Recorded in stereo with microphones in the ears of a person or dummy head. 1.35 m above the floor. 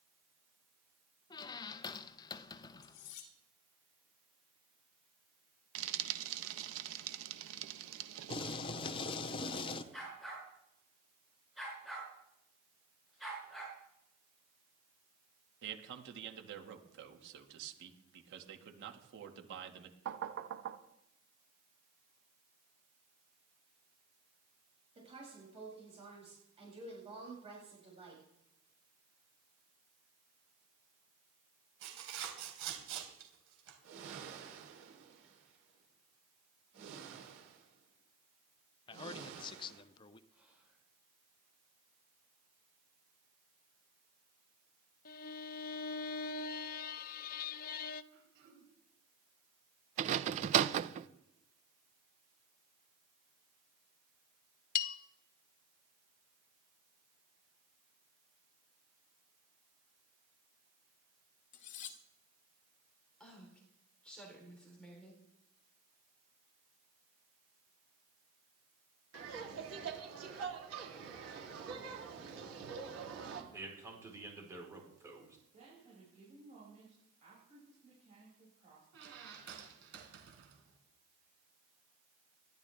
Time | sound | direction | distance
1.3 | a squeak | 25° left (ahead or behind) | 0.5 m
2.8 | cutlery clinking | 60° left (ahead or behind) | 2.5 m
5.8 | frying | 80° right | 1.2 m
8.3 | boiling | 30° left (ahead or behind) | 1.0 m
9.9 | a dog barking | centre (ahead or behind) | 7 m
15.6 | a man speaking | 65° right (ahead or behind) | 2 m
20.1 | knocking | 65° right (ahead or behind) | 1.1 m
24.9 | a woman speaking | 35° right (ahead or behind) | 8 m
31.8 | tearing paper | 75° right (ahead or behind) | 3.5 m
33.8 | a whoosh | 75° right (ahead or behind) | 4 m
38.9 | a man speaking | 30° left (ahead or behind) | 0.6 m
40.3 | whispering | 5° right (ahead or behind) | 5 m
45.0 | a violin | 45° left (ahead or behind) | 0.6 m
48.1 | throat clearing | 70° right (ahead or behind) | 9.5 m
50.0 | a rattle | 40° right (ahead or behind) | 0.6 m
54.8 | a bell | 45° left (ahead or behind) | 0.6 m
61.5 | cutlery clinking | 45° left (ahead or behind) | 1.1 m
63.2 | a woman speaking | 5° left (ahead or behind) | 4 m
69.1 | laughter | 85° right | 3.5 m
73.5 | a man speaking | 20° right (ahead or behind) | 4.5 m
75.5 | a woman speaking | 40° right (ahead or behind) | 7 m
78.9 | a squeak | 70° right (ahead or behind) | 3 m